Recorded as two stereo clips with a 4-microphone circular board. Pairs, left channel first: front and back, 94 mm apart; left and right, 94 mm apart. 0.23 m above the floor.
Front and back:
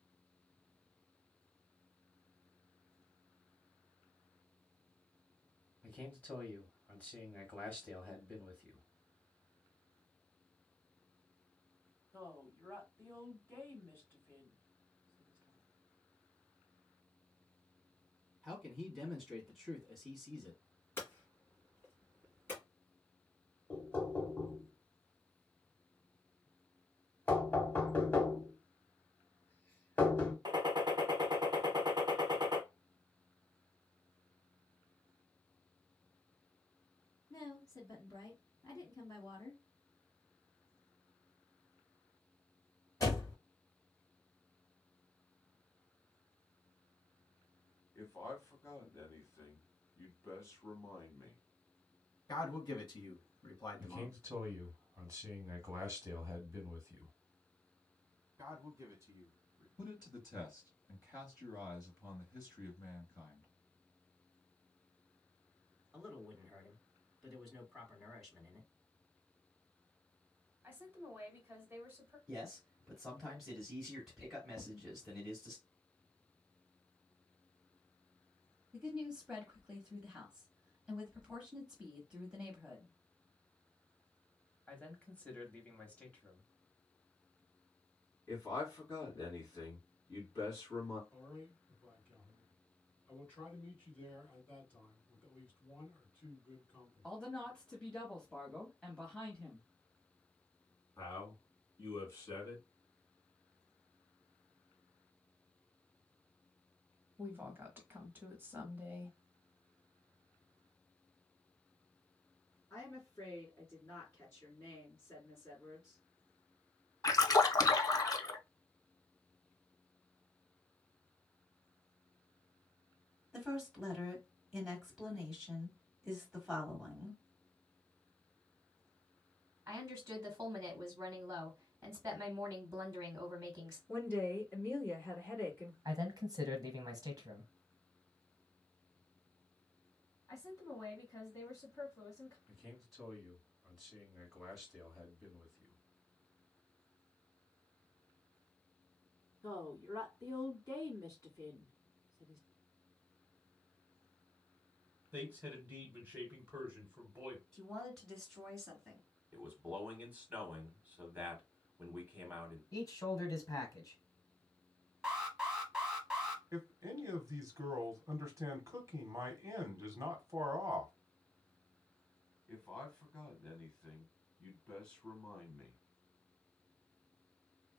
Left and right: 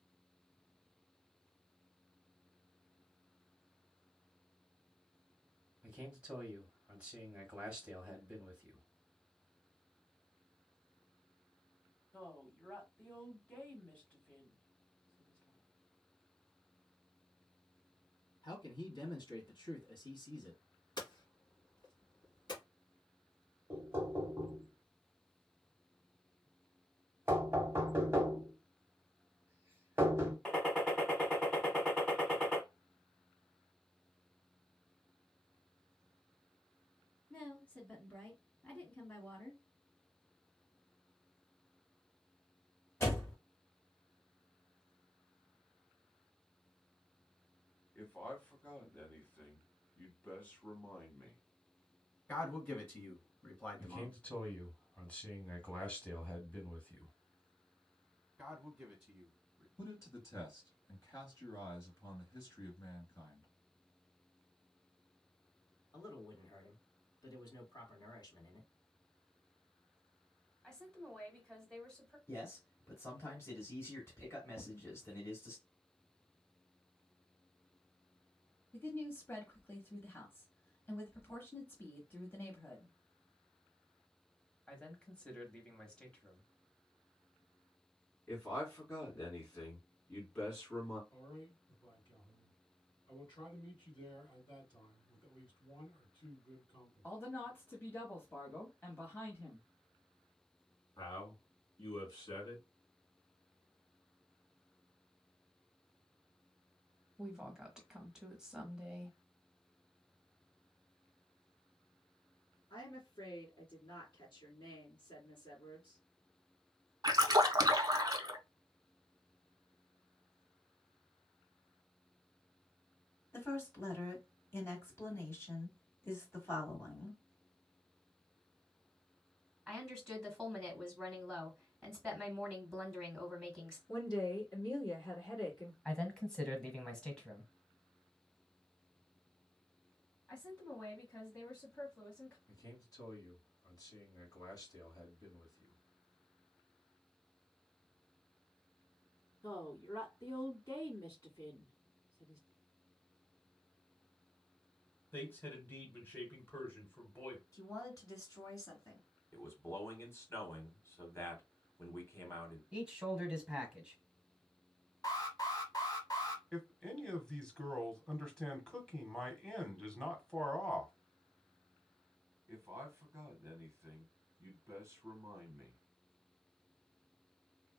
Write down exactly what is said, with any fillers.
I came to tell you on seeing that Glassdale had been with you. Oh, you're at the old game, Mister Finn. How can he demonstrate the truth as he sees it? No, said Button Bright. I didn't come by water. If I've forgotten anything, you'd best remind me. God will give it to you, replied the monk. I came to tell you on seeing that Glassdale had been with you. God will give it to you. Put it to the test and cast your eyes upon the history of mankind. A little wouldn't hurt him, but there was no proper nourishment in it. I sent them away because they were superb. Yes, but sometimes it is easier to pick up messages than it is to... The good news spread quickly through the house, and with proportionate speed through the neighborhood. I then considered leaving my stateroom. If I've forgotten anything, you'd best remind... All right, replied Calhoun. I will try to meet you there at that time with at least one or two good compliments. All the knots to be double, Spargo, and behind him. How? You have said it? We've all got to come to it someday. I am afraid I did not catch your name, said Miss Edwards. The first letter in explanation is the following. I understood the fulminate was running low, and spent my morning blundering over makings. One day, Amelia had a headache and... I then considered leaving my stateroom. I sent them away because they were superfluous and... I came to tell you on seeing that Glassdale had been with you. Oh, you're at the old game, Mister Finn, said his... Fates had indeed been shaping Persian for boy. He wanted to destroy something. It was blowing and snowing, so that when we came out in... Each shouldered his package. If any of these girls understand cooking, my end is not far off. If I've forgotten anything, you'd best remind me.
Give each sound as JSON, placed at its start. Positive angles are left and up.
{"t": 5.8, "sound": "a man speaking", "azimuth_deg": -45, "distance_m": 1.5}
{"t": 12.1, "sound": "a woman speaking", "azimuth_deg": 30, "distance_m": 1.4}
{"t": 18.4, "sound": "a man speaking", "azimuth_deg": 90, "distance_m": 2.0}
{"t": 21.0, "sound": "hammering", "azimuth_deg": 60, "distance_m": 2.0}
{"t": 23.7, "sound": "knocking", "azimuth_deg": -50, "distance_m": 0.8}
{"t": 30.4, "sound": "a gunshot", "azimuth_deg": 165, "distance_m": 1.0}
{"t": 37.3, "sound": "a woman speaking", "azimuth_deg": 25, "distance_m": 2.0}
{"t": 43.0, "sound": "a door slam", "azimuth_deg": 40, "distance_m": 1.5}
{"t": 48.0, "sound": "a man speaking", "azimuth_deg": 30, "distance_m": 1.2}
{"t": 52.3, "sound": "a man speaking", "azimuth_deg": 30, "distance_m": 1.5}
{"t": 53.8, "sound": "a man speaking", "azimuth_deg": 155, "distance_m": 1.7}
{"t": 58.4, "sound": "a man speaking", "azimuth_deg": -175, "distance_m": 1.3}
{"t": 59.8, "sound": "a man speaking", "azimuth_deg": 45, "distance_m": 3.0}
{"t": 65.9, "sound": "a man speaking", "azimuth_deg": 90, "distance_m": 1.9}
{"t": 70.6, "sound": "a woman speaking", "azimuth_deg": 160, "distance_m": 1.4}
{"t": 72.3, "sound": "a man speaking", "azimuth_deg": 100, "distance_m": 1.8}
{"t": 74.6, "sound": "an explosion", "azimuth_deg": 75, "distance_m": 1.5}
{"t": 78.7, "sound": "a woman speaking", "azimuth_deg": 115, "distance_m": 1.0}
{"t": 84.7, "sound": "a man speaking", "azimuth_deg": 40, "distance_m": 0.9}
{"t": 88.3, "sound": "a man speaking", "azimuth_deg": 40, "distance_m": 2.0}
{"t": 91.1, "sound": "a man speaking", "azimuth_deg": 70, "distance_m": 2.5}
{"t": 97.0, "sound": "a man speaking", "azimuth_deg": 70, "distance_m": 1.1}
{"t": 101.0, "sound": "a man speaking", "azimuth_deg": 50, "distance_m": 2.5}
{"t": 107.2, "sound": "a woman speaking", "azimuth_deg": -165, "distance_m": 1.0}
{"t": 112.7, "sound": "a woman speaking", "azimuth_deg": 60, "distance_m": 2.5}
{"t": 117.0, "sound": "a splash", "azimuth_deg": -50, "distance_m": 0.6}
{"t": 123.3, "sound": "a woman speaking", "azimuth_deg": 100, "distance_m": 1.7}
{"t": 129.7, "sound": "a woman speaking", "azimuth_deg": 180, "distance_m": 1.3}
{"t": 133.9, "sound": "a woman speaking", "azimuth_deg": 60, "distance_m": 2.5}
{"t": 135.8, "sound": "a man speaking", "azimuth_deg": 170, "distance_m": 1.3}
{"t": 140.3, "sound": "a woman speaking", "azimuth_deg": 25, "distance_m": 1.8}
{"t": 142.5, "sound": "a man speaking", "azimuth_deg": 90, "distance_m": 1.8}
{"t": 149.4, "sound": "a woman speaking", "azimuth_deg": 45, "distance_m": 2.5}
{"t": 155.1, "sound": "a man speaking", "azimuth_deg": 130, "distance_m": 1.4}
{"t": 157.5, "sound": "a woman speaking", "azimuth_deg": 85, "distance_m": 1.6}
{"t": 159.3, "sound": "a man speaking", "azimuth_deg": 120, "distance_m": 1.3}
{"t": 162.7, "sound": "a man speaking", "azimuth_deg": -15, "distance_m": 1.3}
{"t": 165.0, "sound": "an alarm", "azimuth_deg": 100, "distance_m": 1.0}
{"t": 166.5, "sound": "a man speaking", "azimuth_deg": 165, "distance_m": 1.1}
{"t": 172.5, "sound": "a man speaking", "azimuth_deg": -70, "distance_m": 1.1}